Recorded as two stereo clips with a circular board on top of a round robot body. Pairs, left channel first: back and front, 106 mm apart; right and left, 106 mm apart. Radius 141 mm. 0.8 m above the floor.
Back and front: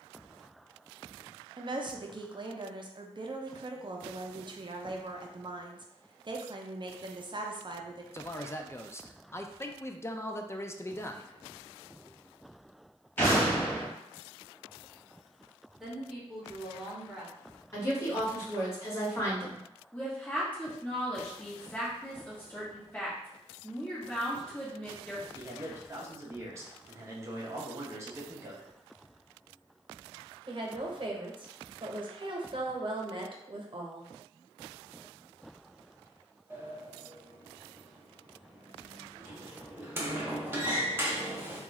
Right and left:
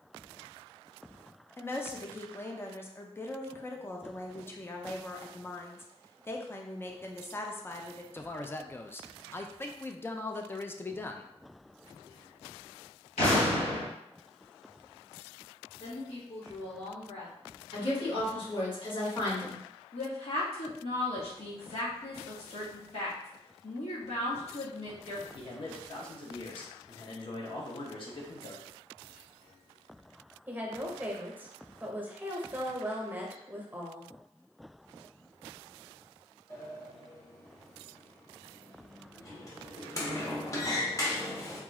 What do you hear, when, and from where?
1.6 s a woman speaking: 25° right, 0.6 m
8.1 s a man speaking: 140° right, 0.5 m
13.2 s an explosion: 110° right, 1.5 m
15.8 s a woman speaking: 85° right, 1.7 m
17.7 s a woman speaking: 120° right, 1.9 m
19.9 s a woman speaking: 105° right, 1.6 m
25.3 s a man speaking: 60° right, 0.8 m
30.5 s a woman speaking: 20° left, 0.9 m
36.5 s a sliding door: 55° right, 1.2 m